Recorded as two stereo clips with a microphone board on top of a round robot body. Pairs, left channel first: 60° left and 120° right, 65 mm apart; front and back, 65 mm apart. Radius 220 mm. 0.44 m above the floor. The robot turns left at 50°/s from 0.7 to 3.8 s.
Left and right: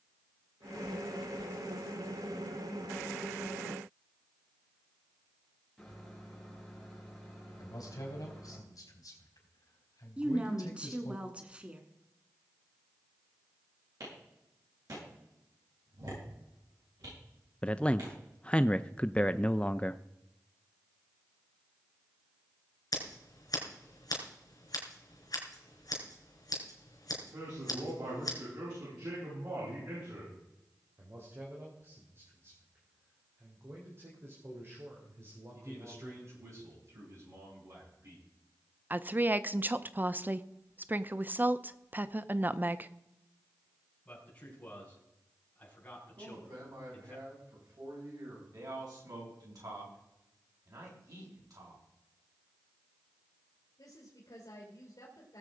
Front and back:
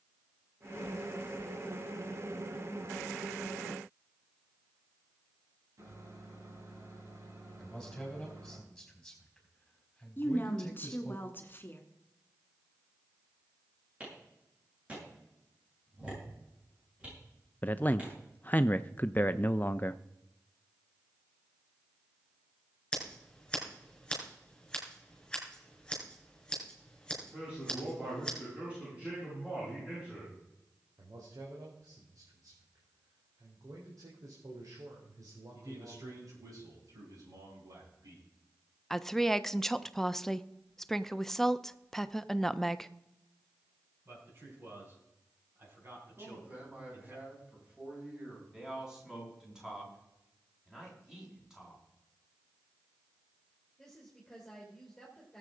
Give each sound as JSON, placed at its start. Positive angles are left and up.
{"t": 5.8, "sound": "a microwave", "azimuth_deg": 150, "distance_m": 7.0}
{"t": 7.6, "sound": "a man speaking", "azimuth_deg": 80, "distance_m": 4.0}
{"t": 10.2, "sound": "a woman speaking", "azimuth_deg": -50, "distance_m": 2.0}
{"t": 14.0, "sound": "a clap", "azimuth_deg": -110, "distance_m": 8.0}
{"t": 17.6, "sound": "a man speaking", "azimuth_deg": 10, "distance_m": 0.7}
{"t": 22.9, "sound": "scissors", "azimuth_deg": 80, "distance_m": 4.0}
{"t": 27.3, "sound": "a man speaking", "azimuth_deg": -110, "distance_m": 7.0}
{"t": 31.0, "sound": "a man speaking", "azimuth_deg": -165, "distance_m": 3.0}
{"t": 35.5, "sound": "a man speaking", "azimuth_deg": -155, "distance_m": 6.0}
{"t": 38.9, "sound": "a woman speaking", "azimuth_deg": -80, "distance_m": 0.9}
{"t": 44.0, "sound": "a man speaking", "azimuth_deg": 130, "distance_m": 4.5}
{"t": 46.2, "sound": "a man speaking", "azimuth_deg": -110, "distance_m": 6.0}
{"t": 48.5, "sound": "a man speaking", "azimuth_deg": -100, "distance_m": 5.0}
{"t": 53.8, "sound": "a woman speaking", "azimuth_deg": 85, "distance_m": 3.0}